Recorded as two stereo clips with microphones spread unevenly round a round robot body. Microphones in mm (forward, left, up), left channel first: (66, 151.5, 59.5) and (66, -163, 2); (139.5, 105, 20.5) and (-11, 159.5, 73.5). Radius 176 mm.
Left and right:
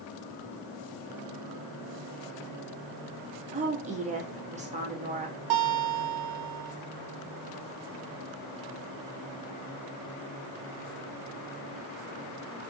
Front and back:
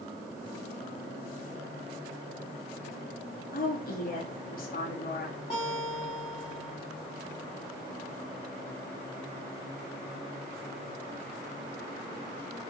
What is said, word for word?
Oh, eat it, responded Nora.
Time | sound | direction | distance
3.5 | a woman speaking | 25° right | 1.6 m
5.5 | a guitar | 95° right | 1.1 m